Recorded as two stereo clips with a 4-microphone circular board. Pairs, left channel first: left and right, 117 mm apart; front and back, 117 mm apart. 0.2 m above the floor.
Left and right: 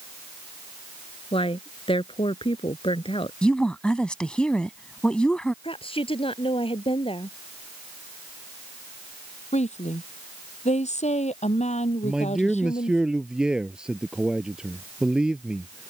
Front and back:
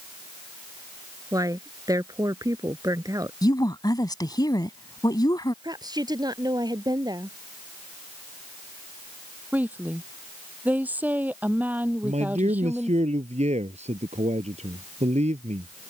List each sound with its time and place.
1.3 s a woman speaking: 125° left
3.4 s a woman speaking: 15° left
5.6 s a woman speaking: 125° left
9.5 s a woman speaking: 105° left
12.0 s a man speaking: 170° right